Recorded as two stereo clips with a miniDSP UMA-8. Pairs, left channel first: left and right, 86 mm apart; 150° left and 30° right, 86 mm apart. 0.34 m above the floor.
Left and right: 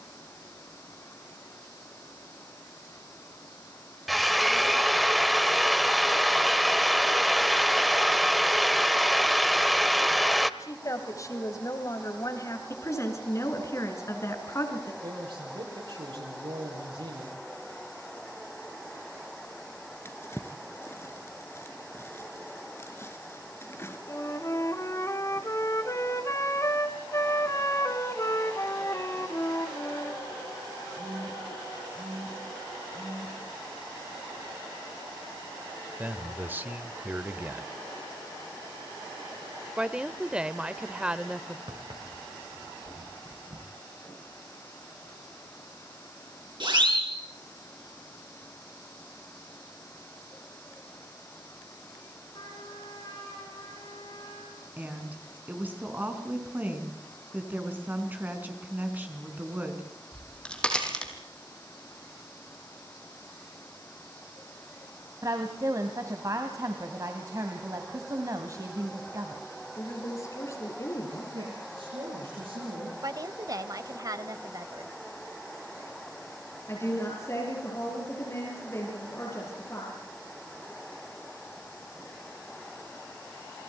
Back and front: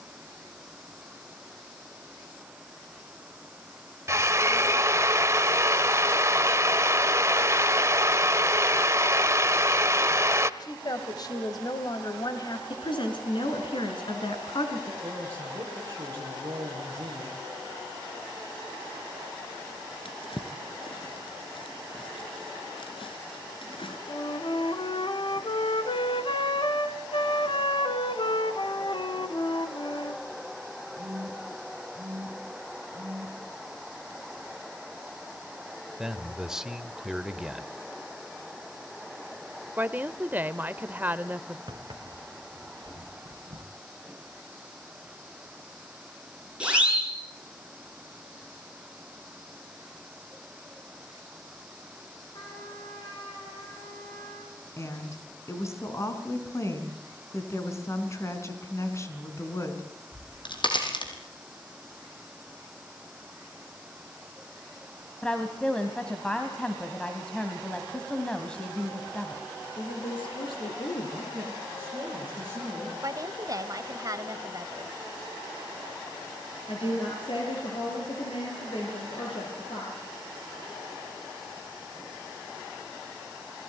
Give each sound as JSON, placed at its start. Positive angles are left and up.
{"t": 4.1, "sound": "a drill", "azimuth_deg": 0, "distance_m": 0.9}
{"t": 10.6, "sound": "a woman speaking", "azimuth_deg": 130, "distance_m": 2.0}
{"t": 12.7, "sound": "a woman speaking", "azimuth_deg": 145, "distance_m": 4.5}
{"t": 15.0, "sound": "a man speaking", "azimuth_deg": -90, "distance_m": 8.5}
{"t": 20.1, "sound": "a drawer", "azimuth_deg": 150, "distance_m": 1.9}
{"t": 24.1, "sound": "a flute", "azimuth_deg": 145, "distance_m": 1.5}
{"t": 31.0, "sound": "a phone buzzing", "azimuth_deg": -45, "distance_m": 3.5}
{"t": 36.0, "sound": "a man speaking", "azimuth_deg": -105, "distance_m": 1.1}
{"t": 39.8, "sound": "a woman speaking", "azimuth_deg": -30, "distance_m": 0.8}
{"t": 41.7, "sound": "footsteps", "azimuth_deg": -60, "distance_m": 2.0}
{"t": 46.6, "sound": "a siren", "azimuth_deg": -110, "distance_m": 8.0}
{"t": 52.3, "sound": "a trumpet", "azimuth_deg": 115, "distance_m": 7.5}
{"t": 54.8, "sound": "a woman speaking", "azimuth_deg": -155, "distance_m": 4.0}
{"t": 60.1, "sound": "a crack", "azimuth_deg": 170, "distance_m": 4.0}
{"t": 65.2, "sound": "a woman speaking", "azimuth_deg": -135, "distance_m": 2.0}
{"t": 69.8, "sound": "a woman speaking", "azimuth_deg": 145, "distance_m": 6.5}
{"t": 71.3, "sound": "a man speaking", "azimuth_deg": -100, "distance_m": 7.5}
{"t": 73.0, "sound": "a woman speaking", "azimuth_deg": -60, "distance_m": 1.3}
{"t": 76.7, "sound": "a woman speaking", "azimuth_deg": 150, "distance_m": 6.5}